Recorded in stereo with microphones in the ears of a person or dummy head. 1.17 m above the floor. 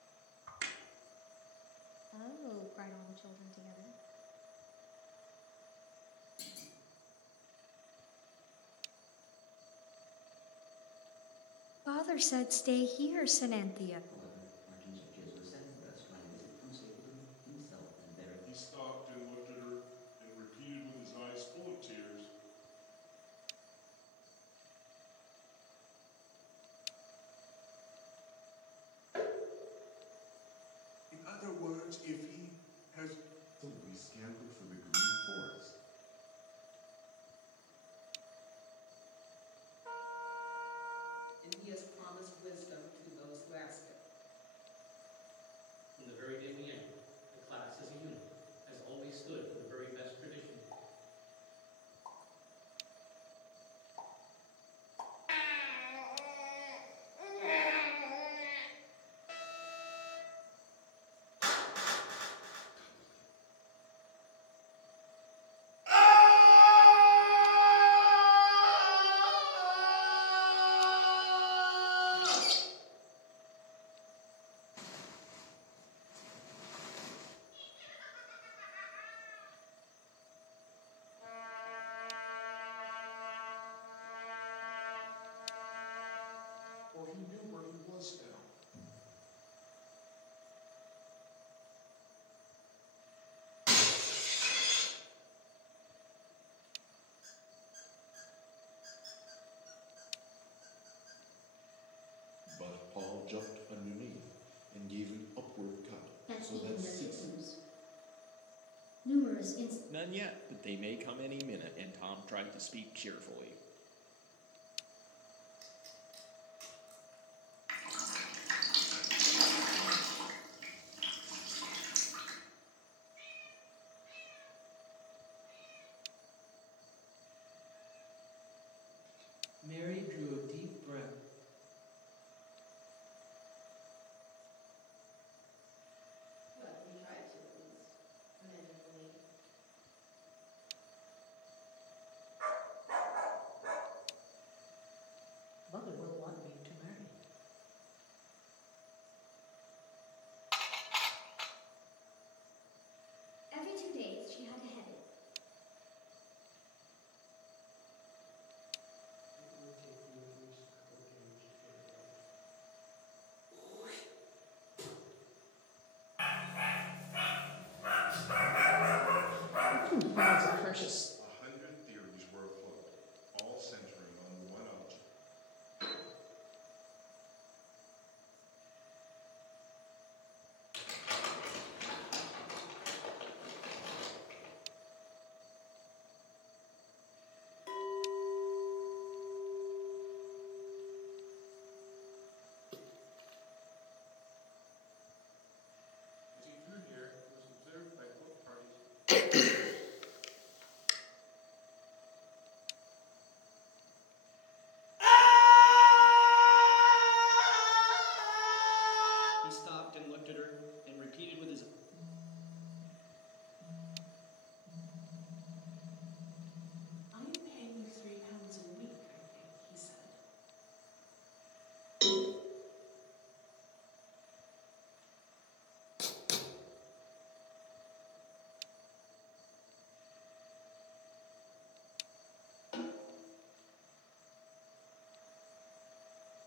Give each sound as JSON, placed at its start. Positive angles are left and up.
{"t": 0.5, "sound": "a crack", "side_deg": -60, "distance_m": 0.9}
{"t": 2.1, "sound": "a woman speaking", "side_deg": 55, "distance_m": 0.5}
{"t": 6.4, "sound": "a clunk", "side_deg": 80, "distance_m": 3.5}
{"t": 11.9, "sound": "a woman speaking", "side_deg": 80, "distance_m": 0.5}
{"t": 14.1, "sound": "a man speaking", "side_deg": 55, "distance_m": 2.5}
{"t": 18.4, "sound": "a man speaking", "side_deg": 50, "distance_m": 1.9}
{"t": 29.1, "sound": "tapping", "side_deg": -10, "distance_m": 3.0}
{"t": 31.1, "sound": "a man speaking", "side_deg": 85, "distance_m": 2.0}
{"t": 33.6, "sound": "a man speaking", "side_deg": -15, "distance_m": 0.9}
{"t": 34.9, "sound": "a bell", "side_deg": -50, "distance_m": 0.8}
{"t": 39.9, "sound": "a trumpet", "side_deg": -15, "distance_m": 1.3}
{"t": 41.4, "sound": "a woman speaking", "side_deg": 65, "distance_m": 2.0}
{"t": 46.0, "sound": "a man speaking", "side_deg": -65, "distance_m": 3.0}
{"t": 50.7, "sound": "a pop", "side_deg": 80, "distance_m": 1.5}
{"t": 55.3, "sound": "a baby crying", "side_deg": 40, "distance_m": 1.2}
{"t": 59.3, "sound": "an alarm", "side_deg": 40, "distance_m": 1.5}
{"t": 61.4, "sound": "a clap", "side_deg": -65, "distance_m": 2.5}
{"t": 62.8, "sound": "whispering", "side_deg": 75, "distance_m": 2.5}
{"t": 65.9, "sound": "a scream", "side_deg": -65, "distance_m": 2.5}
{"t": 72.1, "sound": "a bird", "side_deg": 35, "distance_m": 1.0}
{"t": 74.8, "sound": "tearing paper", "side_deg": 15, "distance_m": 0.7}
{"t": 77.5, "sound": "laughter", "side_deg": 50, "distance_m": 2.5}
{"t": 81.2, "sound": "a trumpet", "side_deg": 75, "distance_m": 3.5}
{"t": 86.9, "sound": "a woman speaking", "side_deg": 75, "distance_m": 2.5}
{"t": 88.7, "sound": "a cupboard door", "side_deg": 65, "distance_m": 3.0}
{"t": 93.7, "sound": "breaking glass", "side_deg": -60, "distance_m": 3.5}
{"t": 97.2, "sound": "a squeak", "side_deg": -40, "distance_m": 3.0}
{"t": 102.5, "sound": "a man speaking", "side_deg": -30, "distance_m": 0.7}
{"t": 106.3, "sound": "a woman speaking", "side_deg": 70, "distance_m": 2.0}
{"t": 109.9, "sound": "a man speaking", "side_deg": -40, "distance_m": 0.5}
{"t": 115.6, "sound": "a pop", "side_deg": -55, "distance_m": 1.7}
{"t": 117.7, "sound": "dripping", "side_deg": -75, "distance_m": 2.0}
{"t": 123.2, "sound": "a cat meowing", "side_deg": -60, "distance_m": 3.5}
{"t": 129.6, "sound": "a woman speaking", "side_deg": -40, "distance_m": 1.1}
{"t": 136.6, "sound": "a woman speaking", "side_deg": -70, "distance_m": 3.0}
{"t": 142.4, "sound": "a dog barking", "side_deg": -60, "distance_m": 1.2}
{"t": 145.7, "sound": "a man speaking", "side_deg": 30, "distance_m": 1.4}
{"t": 150.5, "sound": "dishes clattering", "side_deg": 0, "distance_m": 0.6}
{"t": 153.5, "sound": "a woman speaking", "side_deg": 55, "distance_m": 3.5}
{"t": 159.4, "sound": "a man speaking", "side_deg": -20, "distance_m": 2.5}
{"t": 163.5, "sound": "throat clearing", "side_deg": -10, "distance_m": 3.0}
{"t": 166.2, "sound": "a dog barking", "side_deg": 15, "distance_m": 1.6}
{"t": 169.7, "sound": "a woman speaking", "side_deg": 0, "distance_m": 0.7}
{"t": 171.2, "sound": "a man speaking", "side_deg": -75, "distance_m": 1.8}
{"t": 175.8, "sound": "a piano", "side_deg": -45, "distance_m": 4.0}
{"t": 180.7, "sound": "crumpling", "side_deg": 50, "distance_m": 2.5}
{"t": 187.7, "sound": "a clink", "side_deg": 45, "distance_m": 1.5}
{"t": 192.7, "sound": "a splash", "side_deg": -25, "distance_m": 0.6}
{"t": 196.3, "sound": "a man speaking", "side_deg": -75, "distance_m": 2.0}
{"t": 199.1, "sound": "throat clearing", "side_deg": 35, "distance_m": 0.6}
{"t": 205.0, "sound": "a scream", "side_deg": 50, "distance_m": 2.5}
{"t": 209.4, "sound": "a man speaking", "side_deg": 35, "distance_m": 1.5}
{"t": 211.7, "sound": "a phone buzzing", "side_deg": -35, "distance_m": 1.6}
{"t": 217.1, "sound": "a woman speaking", "side_deg": 85, "distance_m": 3.5}
{"t": 222.0, "sound": "a cowbell", "side_deg": -55, "distance_m": 0.7}
{"t": 226.0, "sound": "writing", "side_deg": 50, "distance_m": 0.9}
{"t": 232.7, "sound": "a snare drum", "side_deg": 65, "distance_m": 2.0}